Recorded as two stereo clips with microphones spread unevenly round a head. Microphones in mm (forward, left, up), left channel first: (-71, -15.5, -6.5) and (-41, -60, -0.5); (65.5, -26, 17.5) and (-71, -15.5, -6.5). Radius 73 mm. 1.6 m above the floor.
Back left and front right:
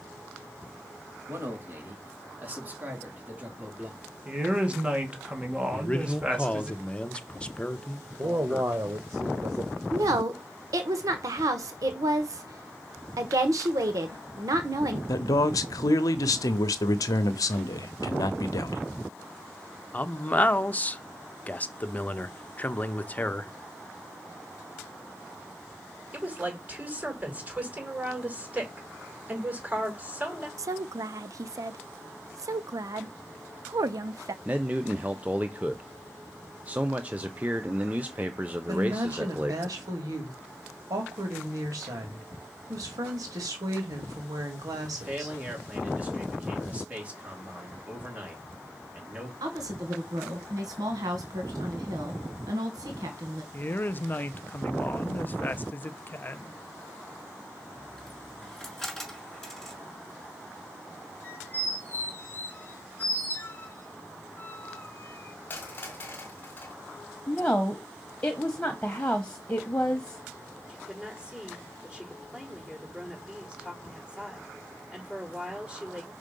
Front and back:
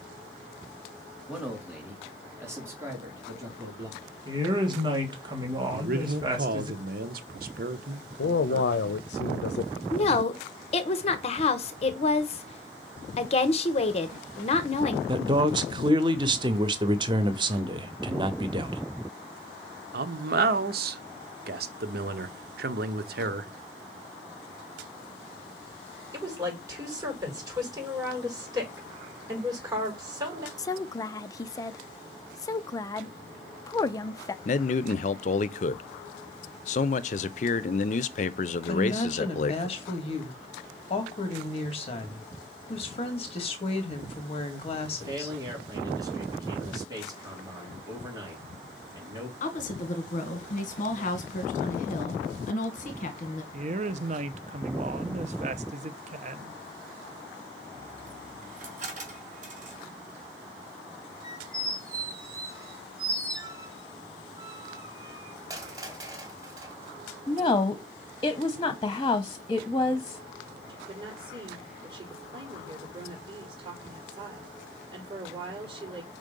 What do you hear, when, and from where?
1.3 s a man speaking: 100° right, 3 m; by 4.0 s 120° right, 4.5 m
4.2 s a woman speaking: 125° right, 2 m
5.7 s a man speaking: 165° right, 1.0 m
8.2 s a man speaking: 5° left, 0.6 m
9.9 s a woman speaking: 45° right, 1.2 m
15.1 s a man speaking: 120° left, 0.7 m
19.9 s a man speaking: 175° right, 0.9 m
26.1 s a woman speaking: 115° right, 4.5 m
30.6 s a woman speaking: 70° right, 0.6 m
34.5 s a man speaking: 10° left, 0.5 m
38.7 s a woman speaking: 50° right, 2 m
44.9 s a man speaking: 120° right, 3.5 m
49.4 s a woman speaking: 40° right, 1.8 m
53.5 s a woman speaking: 160° left, 0.6 m
57.7 s a dropped coin: 150° right, 4 m
61.2 s a squeak: 110° left, 1.4 m
67.3 s a woman speaking: 50° left, 0.7 m
70.7 s a woman speaking: 125° right, 4 m